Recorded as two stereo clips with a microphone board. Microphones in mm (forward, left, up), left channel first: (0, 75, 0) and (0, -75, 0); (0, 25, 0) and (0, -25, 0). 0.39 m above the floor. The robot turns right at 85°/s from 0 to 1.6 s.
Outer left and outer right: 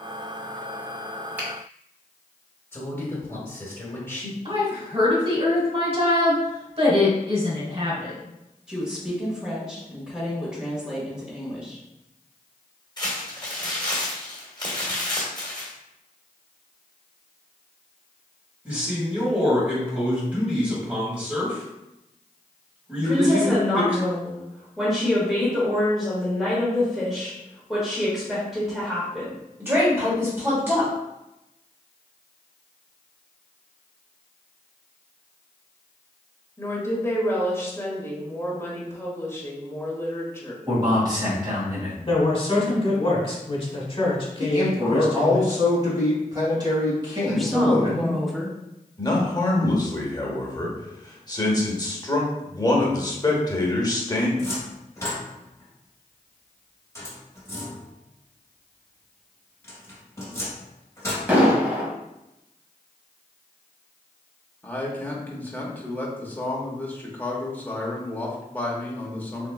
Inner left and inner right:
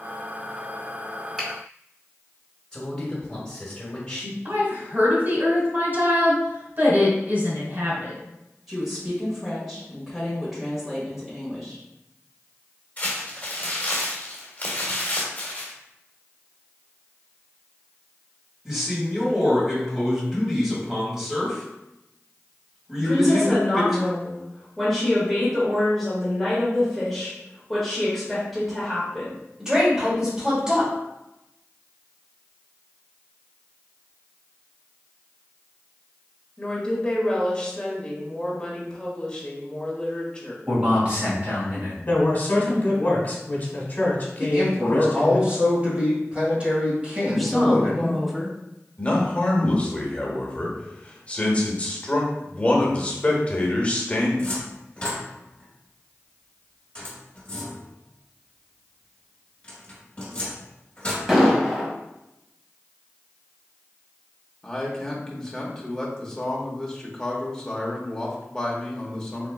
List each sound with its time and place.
1.4 s a finger snap: 10° right (ahead or behind), 1.9 m; by 1.5 s centre (ahead or behind), 1.9 m
2.7 s a man speaking: 15° left (ahead or behind), 1.2 m
4.5 s a woman speaking: 40° right (ahead or behind), 1.7 m
8.7 s a woman speaking: 5° right (ahead or behind), 1.5 m
13.0 s crumpling: 30° left (ahead or behind), 1.5 m
18.6 s a man speaking: 10° right (ahead or behind), 2.0 m
23.0 s a woman speaking: centre (ahead or behind), 1.3 m
29.6 s a woman speaking: 15° right (ahead or behind), 1.6 m
36.6 s a woman speaking: 20° left (ahead or behind), 1.2 m
40.7 s a man speaking: 25° right (ahead or behind), 1.9 m
42.1 s a man speaking: 35° left (ahead or behind), 1.2 m
44.4 s a man speaking: 30° right (ahead or behind), 1.7 m
47.3 s a woman speaking: centre (ahead or behind), 0.8 m
49.0 s a man speaking: 25° left (ahead or behind), 1.0 m
54.4 s a cupboard door: 20° left (ahead or behind), 1.7 m
61.3 s an explosion: 10° right (ahead or behind), 1.1 m
64.6 s a man speaking: 10° left (ahead or behind), 0.9 m